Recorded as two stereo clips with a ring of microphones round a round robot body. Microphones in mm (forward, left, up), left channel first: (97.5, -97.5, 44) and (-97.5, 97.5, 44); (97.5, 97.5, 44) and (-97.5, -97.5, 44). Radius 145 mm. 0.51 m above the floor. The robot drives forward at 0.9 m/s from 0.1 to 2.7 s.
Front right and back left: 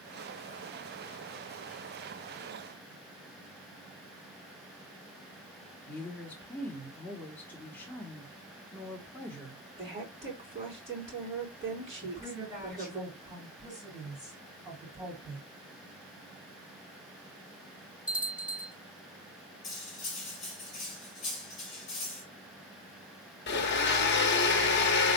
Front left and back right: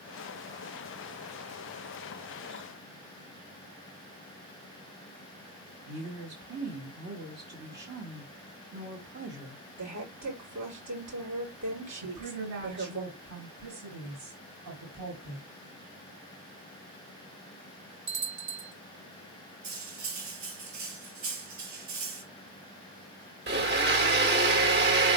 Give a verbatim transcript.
Neither is pain always to be shunned, nor pleasure. The hectic flushed into her thin cheeks. The pedagogical complicities of the pulpit.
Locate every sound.
5.9 s a woman speaking: 125° right, 1.4 m
9.8 s a woman speaking: 160° right, 4.5 m
12.0 s a woman speaking: 150° right, 4.5 m
18.1 s a bell: 140° right, 1.8 m
19.6 s cutlery clinking: 110° right, 3.5 m
23.5 s a blender: 90° right, 1.2 m